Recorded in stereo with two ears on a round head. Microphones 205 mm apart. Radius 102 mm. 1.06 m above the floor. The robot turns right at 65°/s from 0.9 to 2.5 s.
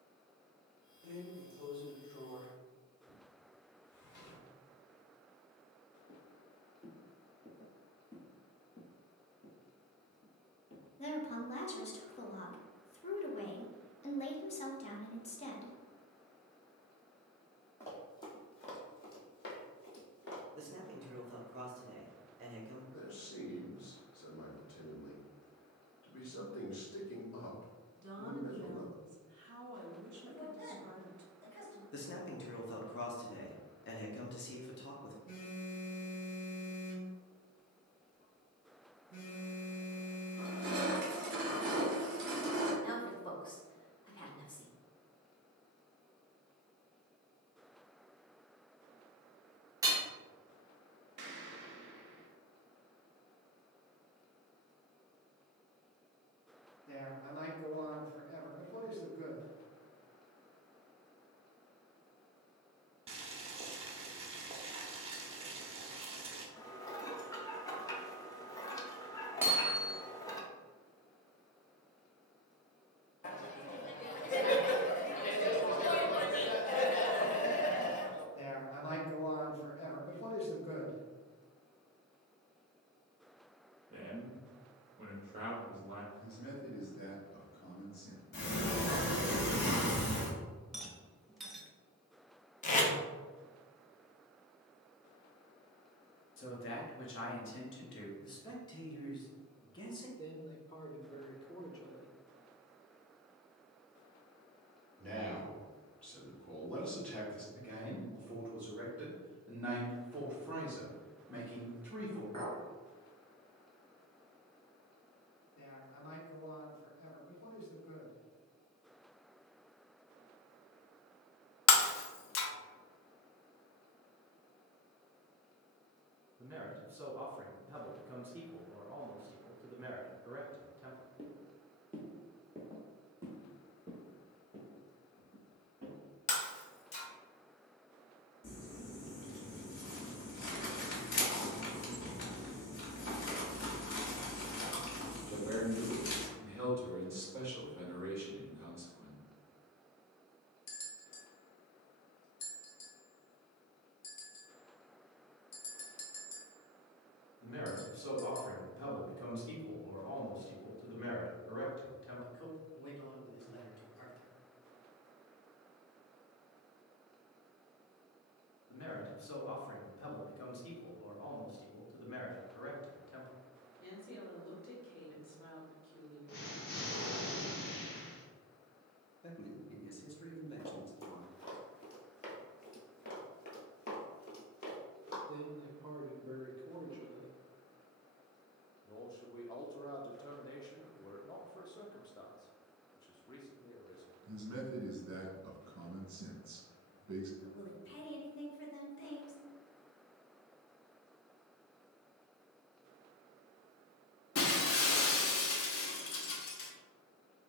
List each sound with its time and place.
1.0 s a drawer: 35° right (ahead or behind), 1.6 m; by 4.4 s 50° left (ahead or behind), 1.6 m
6.1 s footsteps: 10° right (ahead or behind), 1.9 m; by 11.6 s 55° left (ahead or behind), 1.9 m
11.0 s a woman speaking: 30° left (ahead or behind), 0.8 m
17.8 s running footsteps: 10° left (ahead or behind), 1.7 m; by 20.4 s 50° left (ahead or behind), 2.0 m
20.6 s a man speaking: 30° right (ahead or behind), 0.8 m
22.9 s a man speaking: 55° left (ahead or behind), 1.3 m
27.9 s a woman speaking: 45° right (ahead or behind), 1.6 m
30.2 s a woman speaking: 10° left (ahead or behind), 1.8 m
31.9 s a man speaking: 50° left (ahead or behind), 0.7 m
35.2 s a phone buzzing: 35° left (ahead or behind), 1.0 m
40.4 s crushing: 50° right (ahead or behind), 1.9 m
42.8 s a woman speaking: 20° left (ahead or behind), 1.3 m
49.8 s hammering: 15° right (ahead or behind), 1.1 m
51.2 s an explosion: 50° right (ahead or behind), 0.9 m
56.9 s a man speaking: 35° left (ahead or behind), 1.2 m
63.1 s boiling: 25° right (ahead or behind), 0.7 m
66.6 s dishes clattering: 15° left (ahead or behind), 0.5 m
69.4 s hammering: 10° right (ahead or behind), 0.8 m
73.2 s laughter: 35° left (ahead or behind), 0.7 m
78.3 s a man speaking: 30° left (ahead or behind), 1.1 m
83.9 s a man speaking: 30° right (ahead or behind), 1.2 m
86.2 s a man speaking: 45° left (ahead or behind), 1.2 m
88.3 s a sliding door: 70° left (ahead or behind), 1.7 m
90.7 s a rattle: centre (ahead or behind), 0.6 m
92.6 s tape being pulled: 35° left (ahead or behind), 0.8 m
96.4 s a man speaking: 60° left (ahead or behind), 1.3 m
98.2 s a man speaking: 20° left (ahead or behind), 1.0 m
100.2 s a man speaking: 20° left (ahead or behind), 0.6 m
105.0 s a man speaking: 5° left (ahead or behind), 1.8 m
107.5 s a man speaking: 10° right (ahead or behind), 1.1 m
112.3 s a clink: 45° right (ahead or behind), 1.9 m
115.5 s a man speaking: 85° left, 1.8 m
121.7 s breaking glass: 60° left (ahead or behind), 0.5 m
126.4 s a man speaking: 10° right (ahead or behind), 1.0 m
131.2 s footsteps: 25° left (ahead or behind), 1.2 m; by 135.9 s 30° right (ahead or behind), 3 m
136.3 s breaking glass: 35° left (ahead or behind), 1.1 m
138.4 s crumpling: 55° left (ahead or behind), 1.7 m
145.3 s a man speaking: 15° right (ahead or behind), 1.8 m
150.7 s a bell: 80° left, 0.9 m
157.4 s a man speaking: 50° left (ahead or behind), 1.9 m
162.3 s a man speaking: 70° left (ahead or behind), 1.8 m
168.7 s a man speaking: 65° left (ahead or behind), 1.3 m
173.8 s a woman speaking: 45° left (ahead or behind), 1.8 m
176.3 s an explosion: 45° left (ahead or behind), 1.0 m
179.2 s a man speaking: 25° left (ahead or behind), 0.9 m
180.6 s running footsteps: 10° left (ahead or behind), 1.9 m; by 185.2 s 40° left (ahead or behind), 1.9 m
185.3 s a man speaking: 20° right (ahead or behind), 0.9 m
188.8 s a man speaking: 20° left (ahead or behind), 0.6 m
194.2 s a man speaking: 60° right (ahead or behind), 0.9 m
197.4 s a woman speaking: 55° left (ahead or behind), 1.3 m
204.3 s breaking glass: 65° left (ahead or behind), 0.8 m